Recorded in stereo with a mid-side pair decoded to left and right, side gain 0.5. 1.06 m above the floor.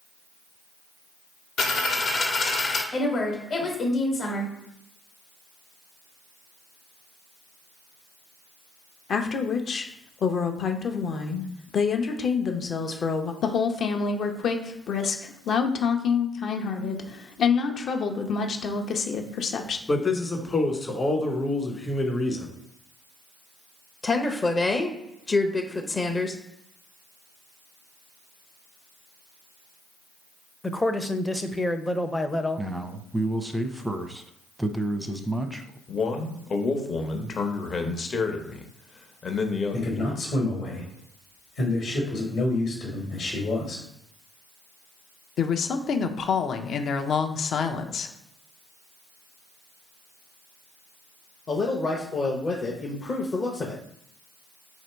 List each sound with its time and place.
1.6 s a dropped coin: 50° left, 1.0 m
2.9 s a woman speaking: 45° left, 1.1 m
9.1 s a woman speaking: 50° left, 0.7 m
13.4 s a woman speaking: 55° left, 0.7 m
19.9 s a man speaking: 30° left, 1.1 m
24.0 s a woman speaking: 30° left, 0.7 m
30.6 s a man speaking: 10° left, 0.5 m
32.6 s a man speaking: 5° right, 0.6 m
35.9 s a man speaking: 45° left, 0.8 m
39.7 s a man speaking: 60° left, 1.2 m
45.4 s a woman speaking: 55° left, 0.5 m
51.5 s a man speaking: 40° left, 0.7 m